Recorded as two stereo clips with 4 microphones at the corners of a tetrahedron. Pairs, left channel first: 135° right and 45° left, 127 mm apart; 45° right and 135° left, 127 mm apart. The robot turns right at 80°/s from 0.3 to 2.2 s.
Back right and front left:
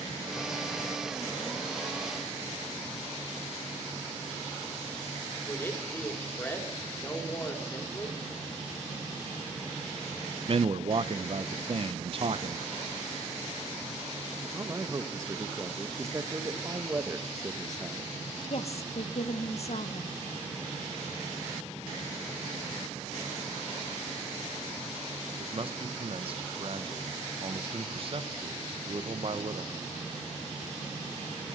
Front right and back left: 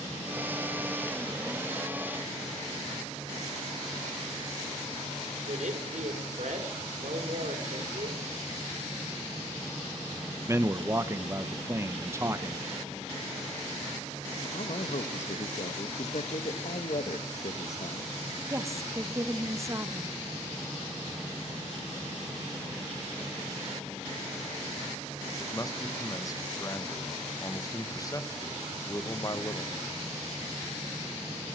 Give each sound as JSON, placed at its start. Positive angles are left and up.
{"t": 5.5, "sound": "a man speaking", "azimuth_deg": 150, "distance_m": 2.5}
{"t": 10.5, "sound": "a man speaking", "azimuth_deg": 75, "distance_m": 0.6}
{"t": 14.4, "sound": "a man speaking", "azimuth_deg": -20, "distance_m": 0.9}
{"t": 18.5, "sound": "a woman speaking", "azimuth_deg": -160, "distance_m": 0.9}
{"t": 25.4, "sound": "a man speaking", "azimuth_deg": 10, "distance_m": 0.8}